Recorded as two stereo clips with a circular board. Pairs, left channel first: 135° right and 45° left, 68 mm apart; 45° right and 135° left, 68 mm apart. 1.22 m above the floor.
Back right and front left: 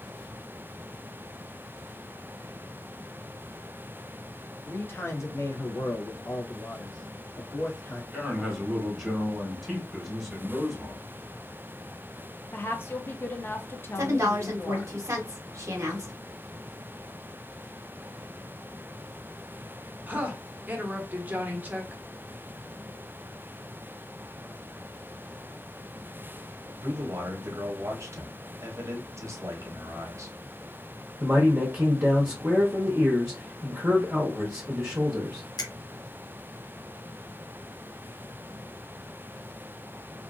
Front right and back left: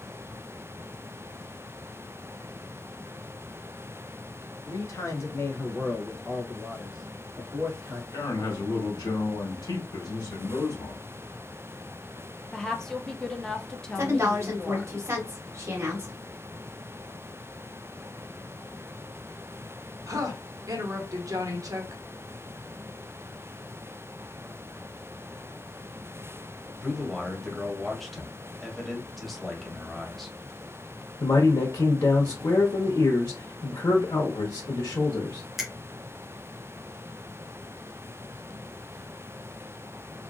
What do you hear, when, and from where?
4.7 s a man speaking: 75° right, 1.0 m; by 8.0 s 170° right, 1.5 m
8.1 s a man speaking: 40° right, 1.1 m
12.5 s a woman speaking: 120° right, 0.5 m
13.9 s a woman speaking: 85° left, 0.9 m
20.1 s a woman speaking: 110° left, 0.8 m
26.8 s a man speaking: 45° left, 0.8 m
31.2 s a man speaking: 20° right, 0.8 m
35.6 s a finger snap: 140° right, 0.7 m